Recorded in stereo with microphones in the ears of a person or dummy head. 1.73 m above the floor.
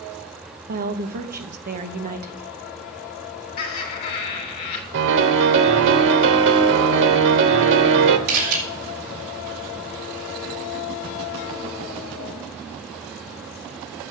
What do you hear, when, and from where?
0.7 s a woman speaking: 40° right (ahead or behind), 1.1 m
3.6 s laughter: 55° left (ahead or behind), 3 m
4.9 s a piano: 70° right (ahead or behind), 1.3 m
8.3 s a camera shutter: 65° right (ahead or behind), 3.5 m